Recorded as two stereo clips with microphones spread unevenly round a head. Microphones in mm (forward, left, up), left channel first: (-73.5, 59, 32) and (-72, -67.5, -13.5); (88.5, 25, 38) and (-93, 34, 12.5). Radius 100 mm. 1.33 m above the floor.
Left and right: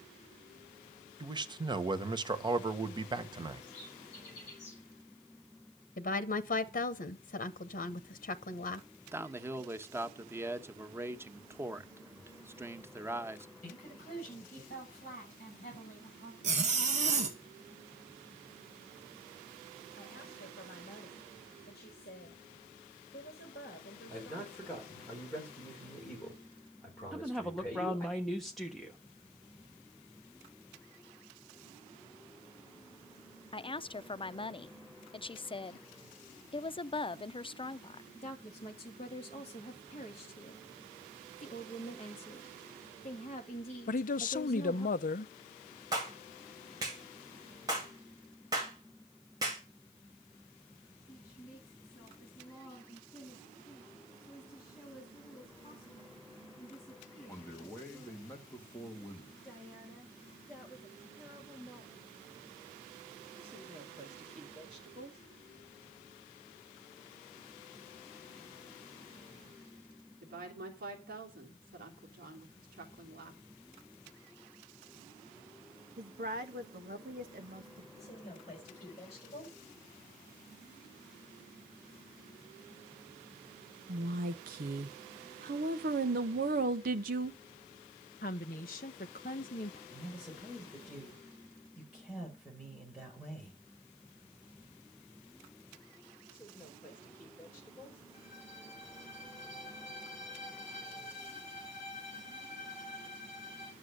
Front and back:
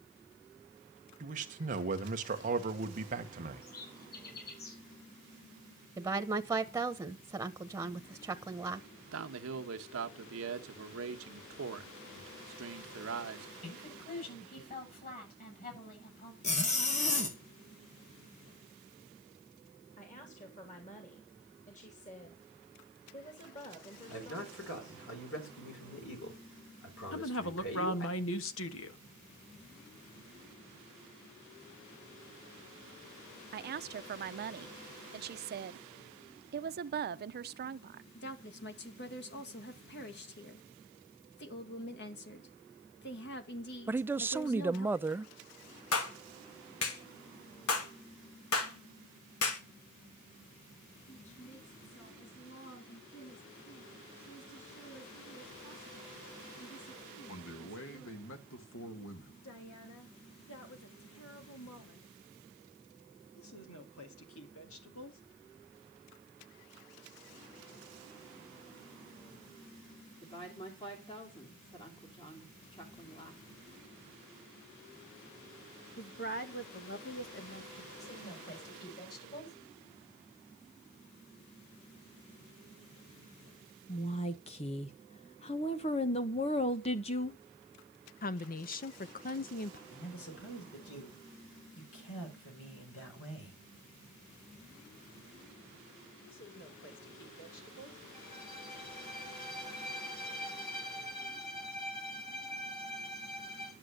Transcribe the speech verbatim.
He wished to know whether Mister Oliver would be back tonight. Goodbye to my five thousand, said Uncle John with his chuckling laugh. Down the hill they stopped at the edge of a raging torrent. Strained their eyes. In conclusion, he fell flat and heavily upon him. I asked her for my money, and she said, "It was above." I've not forgotten how you rescued me from the eagle. I promise. Come and have a look around my new studio. I asked her for my money, and she said, "It was above in her strong box." Doubtless my two brothers also have perished here. The old woman answered, "They have indeed." But he does so need a mother. Each makes itself as long and thin as it can, so as to show as little as possible, and disappear. On their way, they met the four women. Diana, that was a terrible moment. This is no place to keep vegetables. Goodbye to my five thousand, said Uncle John with his chuckling laugh. His bride was the loveliest and most beautiful. No place to keep vegetables. Why, Key, however in the world did you... Combination for cleansing and... I suppose that you, you cared for me in that way. This is no place to keep vegetables.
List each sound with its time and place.
1.2 s a man speaking: 135° right, 1.5 m
3.6 s a bird: 35° left, 4.5 m
6.0 s a woman speaking: 100° left, 1.1 m
9.1 s a man speaking: 165° right, 1.3 m
13.6 s a woman speaking: 40° left, 8.5 m
16.4 s a zipper: 60° right, 1.8 m
20.0 s a woman speaking: 50° left, 2.5 m
24.1 s a man speaking: 10° left, 4 m
27.1 s a woman speaking: 5° left, 1.3 m
33.5 s a woman speaking: 145° left, 0.7 m
38.1 s a woman speaking: 25° left, 2.0 m
43.9 s a man speaking: 95° left, 0.6 m
45.9 s a clap: 20° right, 1.9 m
51.1 s a woman speaking: 10° left, 9.5 m
57.3 s a man speaking: 10° left, 2 m
59.4 s a woman speaking: straight ahead, 3 m
63.4 s a woman speaking: 25° right, 2.5 m
70.2 s a woman speaking: 70° right, 3 m
76.0 s a woman speaking: 50° right, 1.2 m
77.9 s a woman speaking: 30° left, 6.5 m
83.9 s a woman speaking: 65° right, 1.0 m
88.2 s a woman speaking: 40° left, 0.6 m
89.9 s a man speaking: 5° right, 5.5 m
96.2 s a woman speaking: 10° left, 3.5 m
98.1 s a violin: 35° left, 2.5 m